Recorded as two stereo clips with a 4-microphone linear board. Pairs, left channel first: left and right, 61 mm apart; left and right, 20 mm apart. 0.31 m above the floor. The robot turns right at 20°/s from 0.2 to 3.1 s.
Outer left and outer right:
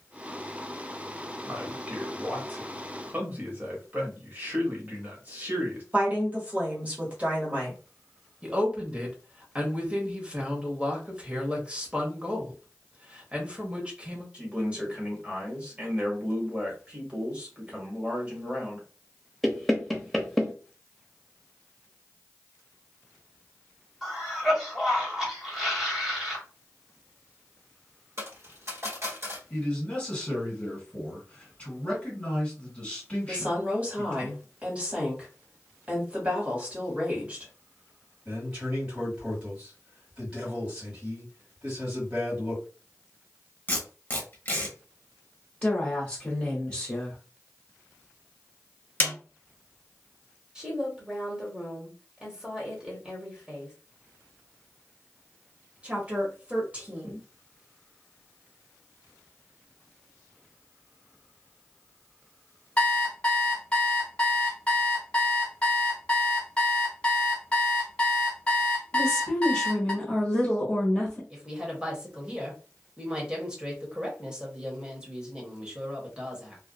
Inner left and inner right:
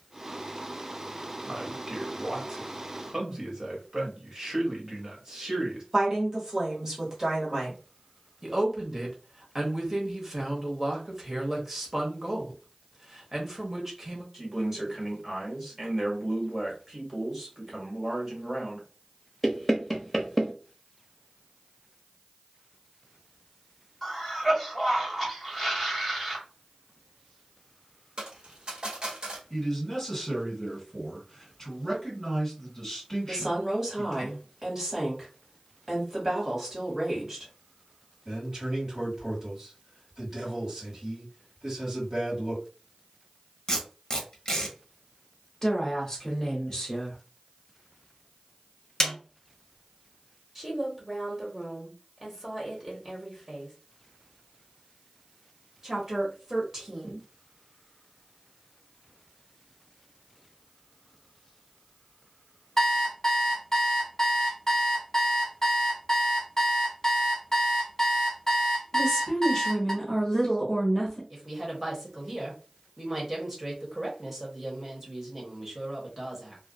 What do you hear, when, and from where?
1.4 s a man speaking: 135° right, 1.1 m; by 5.8 s 100° right, 1.1 m
5.9 s a woman speaking: 25° right (ahead or behind), 1.4 m
8.4 s a woman speaking: 20° right (ahead or behind), 0.9 m
14.3 s a man speaking: 20° right (ahead or behind), 1.3 m
19.4 s knocking: centre (ahead or behind), 0.6 m
24.0 s a cough: 5° right (ahead or behind), 1.6 m
28.2 s a dropped coin: 45° right (ahead or behind), 1.5 m
29.5 s a man speaking: 20° left (ahead or behind), 2 m
33.3 s a woman speaking: 20° right (ahead or behind), 1.7 m
38.2 s a man speaking: 20° right (ahead or behind), 1.8 m
43.7 s tape being pulled: 30° left (ahead or behind), 1.1 m
45.6 s a woman speaking: 20° left (ahead or behind), 0.9 m
49.0 s a snare drum: 30° left (ahead or behind), 1.3 m
50.5 s a woman speaking: 15° right (ahead or behind), 1.2 m
55.8 s a woman speaking: 20° right (ahead or behind), 1.1 m
62.8 s an alarm clock: 20° left (ahead or behind), 1.0 m
68.9 s a woman speaking: 15° left (ahead or behind), 1.3 m
71.3 s a woman speaking: 15° right (ahead or behind), 1.1 m